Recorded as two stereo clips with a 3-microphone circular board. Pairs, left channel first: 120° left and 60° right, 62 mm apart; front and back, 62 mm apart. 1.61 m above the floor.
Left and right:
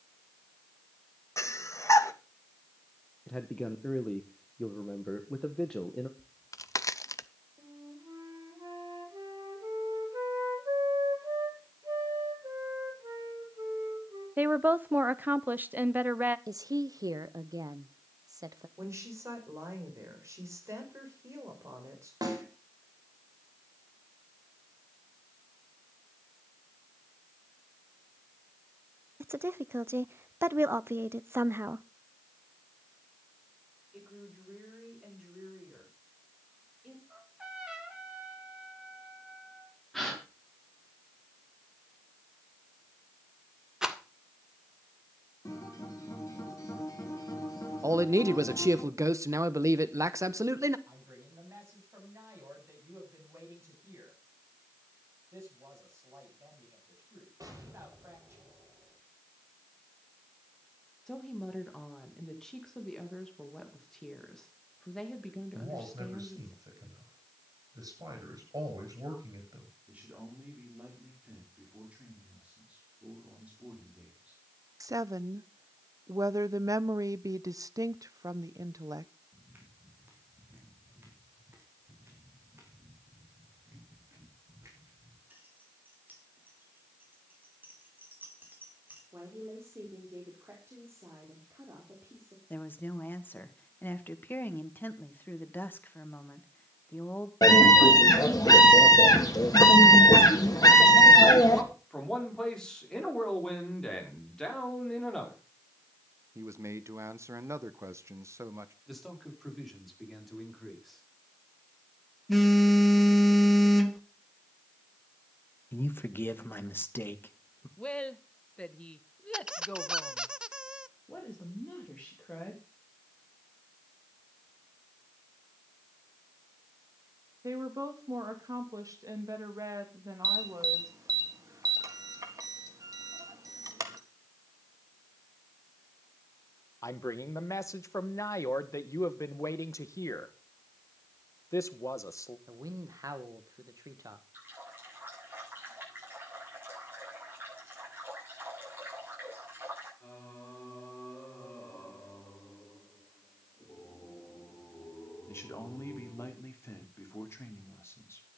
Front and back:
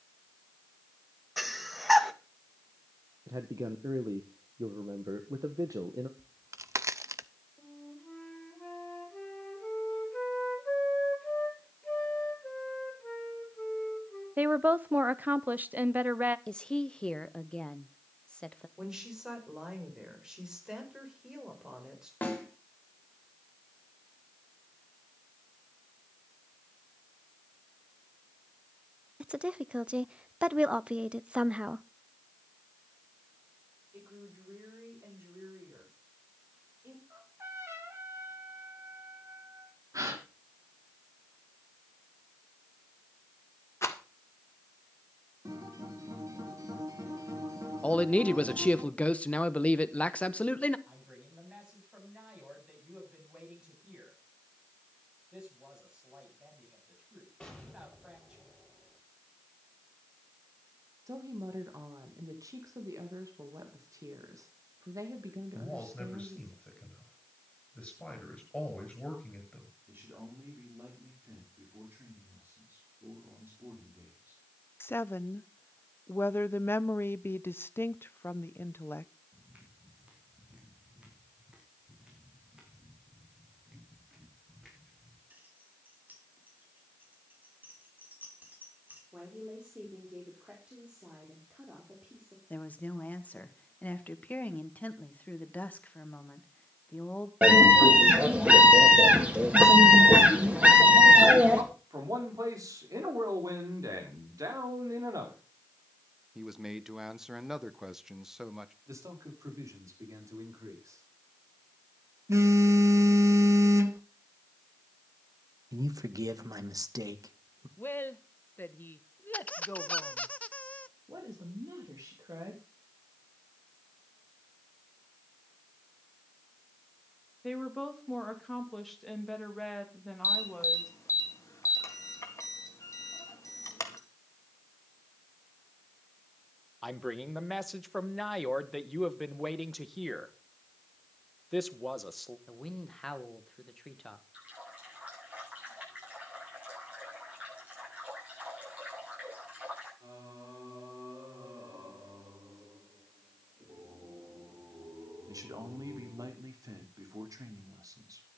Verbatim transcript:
It had begun early, you'll remember, with a vigil in They were both more accomplished and better read. Is he here again? Said Flip. When she sat lying there, she stamped her heel upon it. It's a difficulty, but we'll obviate it somehow. It grew dreary and drearier. In All it needed was a cheerful ghost, and now I believe it lacks absolutely no- I'm bringing the message from Nyord that you have been waiting to hear. This was a slight bending of the truth, without fracture. So he muttered on, and the cheeks of the others were wet with tears, for they had begun to the walls never seem thick enough. The spider is always working at them. They should only be lightly fed before training lessons or on sporting days. Seven, whether the memory be distinct from the intellect. While he lay sleeping, David crept inside and cut off a piece of... There was no answer, and after peering intently through the dusk for a moment, the old... Up from one place in a whirlwind and down in another. He was made to answer another question so much... The stock of provisions began to increase. Can you forgive my mistake? Well, said he, let's go home. What is the matter? She cried. They were both more accomplished and better read than I was. I'm bringing the message from Nyord that you have been waiting to hear. This was a sl- The wind howled through the treetop. They should only be lightly fed before training lessons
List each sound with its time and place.
1.4 s breathing: 90° left, 1.3 m
3.3 s a man speaking: 165° right, 1.1 m
6.2 s a crack: 145° left, 0.6 m
7.6 s a flute: 80° right, 6 m
14.4 s a woman speaking: 120° right, 0.7 m
16.5 s a woman speaking: 75° right, 0.8 m
18.8 s a woman speaking: 100° right, 5.5 m
22.2 s a snare drum: 65° right, 5 m
29.2 s a woman speaking: 110° right, 0.5 m
33.9 s a woman speaking: 135° right, 9.5 m
37.1 s a trumpet: 135° right, 4 m
39.9 s a gasp: 155° right, 7 m
43.8 s a rattle: 20° left, 1.8 m
45.5 s a guitar: 155° left, 4 m
47.8 s a man speaking: 65° right, 0.9 m
50.9 s a man speaking: 105° right, 9.5 m
57.4 s an explosion: 80° right, 9 m
61.1 s a woman speaking: 160° right, 2.5 m
65.5 s a man speaking: 70° right, 9.5 m
69.9 s a man speaking: 130° right, 4.5 m
74.8 s a woman speaking: 50° right, 0.6 m
79.3 s footsteps: 115° right, 5 m; by 85.2 s 95° right, 7.5 m
85.3 s keys jangling: 120° right, 4 m
89.1 s a woman speaking: 110° right, 4 m
92.5 s a woman speaking: 60° left, 1.8 m
97.4 s a scream: 115° left, 2 m
101.6 s a man speaking: 160° right, 5 m
106.3 s a man speaking: 100° right, 1.1 m
108.9 s a man speaking: 150° right, 5 m
112.3 s a phone buzzing: 150° right, 1.6 m
115.7 s a man speaking: 175° left, 1.5 m
117.8 s a woman speaking: 50° left, 1.0 m
119.3 s a squeak: 5° right, 0.5 m
121.1 s a woman speaking: 170° right, 3 m
127.4 s a woman speaking: 90° right, 3 m
130.2 s an alarm: 35° right, 2 m
136.8 s a man speaking: 90° left, 1.2 m
142.5 s a man speaking: 85° right, 1.4 m
144.3 s a running tap: 115° right, 9.5 m
150.0 s singing: straight behind, 6.5 m
155.3 s a man speaking: 165° left, 3.5 m